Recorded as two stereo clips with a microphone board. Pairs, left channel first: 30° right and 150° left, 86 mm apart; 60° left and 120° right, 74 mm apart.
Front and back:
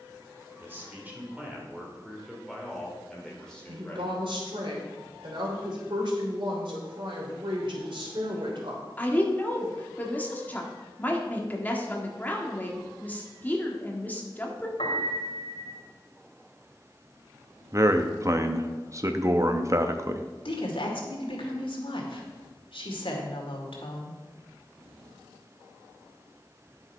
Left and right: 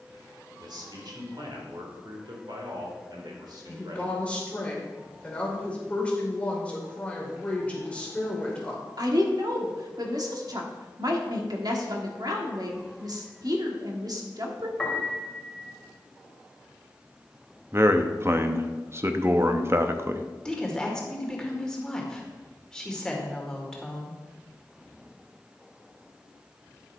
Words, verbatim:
This speech and plan were approved of by all, and they were soon ready. gone astray, and out of his bursting lungs a cry of rage and despair went up. I didn't know, but Missus Chuck might make a nest on the ground the way Miss Peter and Missus Jumper. Very plain, said Gore emphatically. Dick has asked me to become his wife, she said in a low tone.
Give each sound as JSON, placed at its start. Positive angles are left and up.
{"t": 0.6, "sound": "a man speaking", "azimuth_deg": -145, "distance_m": 2.5}
{"t": 3.7, "sound": "a woman speaking", "azimuth_deg": 135, "distance_m": 2.5}
{"t": 9.0, "sound": "a woman speaking", "azimuth_deg": -95, "distance_m": 1.5}
{"t": 14.8, "sound": "a piano", "azimuth_deg": -20, "distance_m": 1.5}
{"t": 17.7, "sound": "a man speaking", "azimuth_deg": -165, "distance_m": 0.7}
{"t": 20.4, "sound": "a woman speaking", "azimuth_deg": -20, "distance_m": 2.0}